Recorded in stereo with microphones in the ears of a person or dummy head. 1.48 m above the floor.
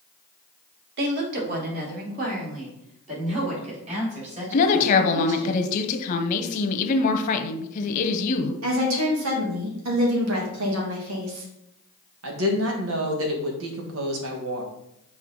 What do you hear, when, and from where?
1.0 s a woman speaking: 65° right (ahead or behind), 1.3 m; by 5.5 s 45° right (ahead or behind), 4.5 m
4.5 s a woman speaking: 40° left (ahead or behind), 0.9 m
8.6 s a woman speaking: 75° right (ahead or behind), 2 m
12.2 s a woman speaking: 85° right, 1.4 m